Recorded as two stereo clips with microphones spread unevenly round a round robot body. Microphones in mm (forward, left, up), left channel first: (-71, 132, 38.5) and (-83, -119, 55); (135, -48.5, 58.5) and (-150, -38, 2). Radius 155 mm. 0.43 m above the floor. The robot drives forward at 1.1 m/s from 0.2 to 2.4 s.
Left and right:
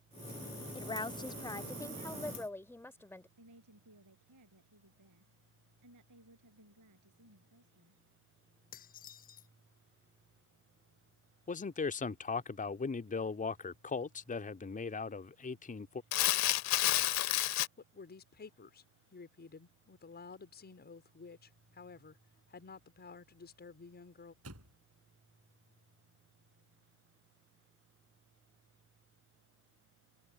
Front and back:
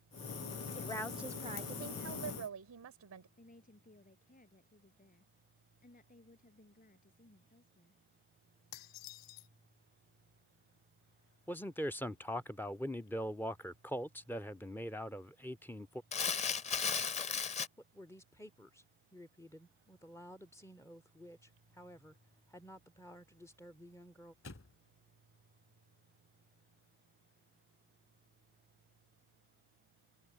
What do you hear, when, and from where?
0.8 s a woman speaking: 60° left; by 3.3 s 165° left
3.4 s a woman speaking: 65° right
8.7 s dishes clattering: 25° left
11.5 s a man speaking: 95° left
16.1 s crumpling: 70° left
17.8 s a woman speaking: 85° left
24.4 s a door slam: 50° right